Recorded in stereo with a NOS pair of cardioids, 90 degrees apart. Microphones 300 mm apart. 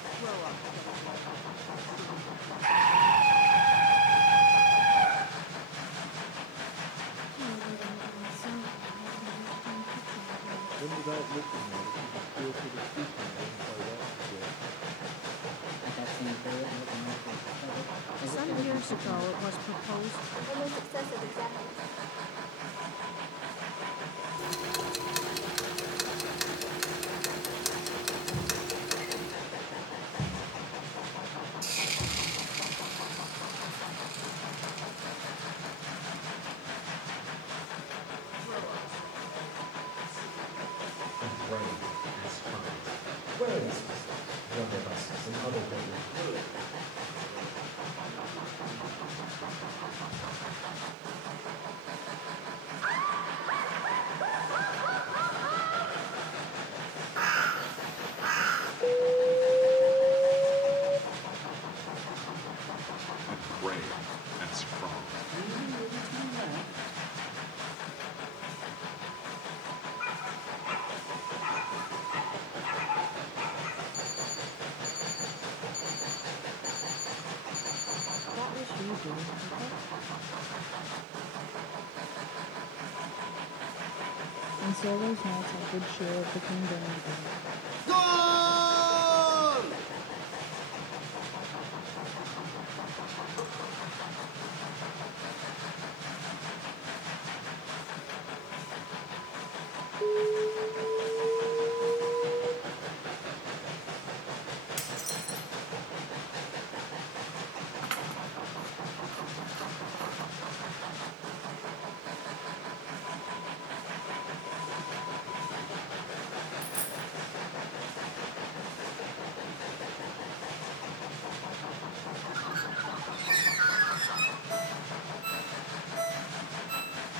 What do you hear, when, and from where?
0.2 s a woman speaking: 65° left, 0.8 m
2.6 s a scream: 25° right, 1.7 m
7.3 s a woman speaking: 50° left, 3 m
10.8 s a man speaking: 5° right, 1.3 m
15.8 s a man speaking: 35° left, 3 m
18.3 s a woman speaking: 60° left, 0.6 m
20.4 s a woman speaking: 10° left, 6 m
24.4 s ticking: straight ahead, 4 m
28.3 s a thud: 5° left, 7 m
31.6 s frying: 30° right, 6 m
38.4 s a woman speaking: 55° left, 7.5 m
41.2 s a man speaking: 10° right, 7.5 m
46.1 s a man speaking: 50° right, 6 m
50.1 s a drawer: 60° left, 6.5 m
52.8 s laughter: 45° right, 0.6 m
57.2 s a bird: 45° right, 1.2 m
58.8 s an alarm: 5° left, 1.3 m
63.3 s a man speaking: straight ahead, 3.5 m
65.3 s a woman speaking: 35° right, 4.5 m
70.0 s a dog barking: 65° left, 4 m
73.9 s an alarm clock: 70° left, 3.5 m
78.3 s a woman speaking: 20° right, 1.6 m
84.6 s a woman speaking: 25° left, 0.6 m
87.9 s a shout: 60° right, 1.6 m
93.4 s a bell: 60° left, 6 m
100.0 s an alarm: 5° right, 2.5 m
104.8 s dishes clattering: straight ahead, 5.5 m
107.8 s scissors: 50° right, 2.5 m
116.6 s a dropped coin: 40° right, 4 m
122.2 s a bird: 15° right, 1.2 m
124.5 s a ringtone: 25° right, 6.5 m